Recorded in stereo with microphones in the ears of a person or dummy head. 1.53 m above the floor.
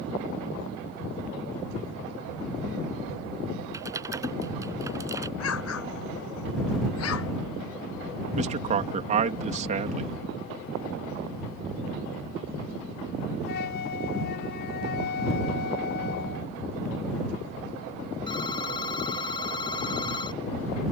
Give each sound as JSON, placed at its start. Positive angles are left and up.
{"t": 3.7, "sound": "typing on a keyboard", "side_deg": -20}
{"t": 5.4, "sound": "an explosion", "side_deg": 85}
{"t": 8.3, "sound": "a man speaking", "side_deg": -40}
{"t": 13.4, "sound": "a flute", "side_deg": 55}
{"t": 18.3, "sound": "a phone ringing", "side_deg": 25}